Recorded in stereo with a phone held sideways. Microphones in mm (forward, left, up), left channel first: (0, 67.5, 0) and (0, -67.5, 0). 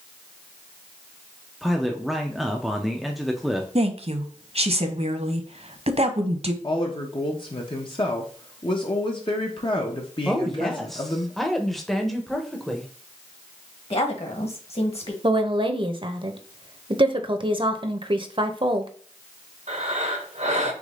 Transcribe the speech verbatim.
Pilot right up on the edge of the cliff. Thank you, she said wearily, but that wouldn't do. Oliver Goldsmith himself was always very proud of being oh, a yes. of them. I understand you perfectly. The other girls seemed to speak, but when a lady is added, the difficulty is often increased fivefold.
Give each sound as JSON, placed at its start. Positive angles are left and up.
{"t": 1.6, "sound": "a man speaking", "side_deg": 0, "distance_m": 0.6}
{"t": 3.8, "sound": "a woman speaking", "side_deg": -50, "distance_m": 0.8}
{"t": 6.6, "sound": "a woman speaking", "side_deg": 40, "distance_m": 0.7}
{"t": 10.2, "sound": "a woman speaking", "side_deg": 0, "distance_m": 0.7}
{"t": 13.9, "sound": "a woman speaking", "side_deg": 50, "distance_m": 1.2}
{"t": 15.2, "sound": "a woman speaking", "side_deg": -40, "distance_m": 0.7}
{"t": 19.7, "sound": "breathing", "side_deg": -60, "distance_m": 1.1}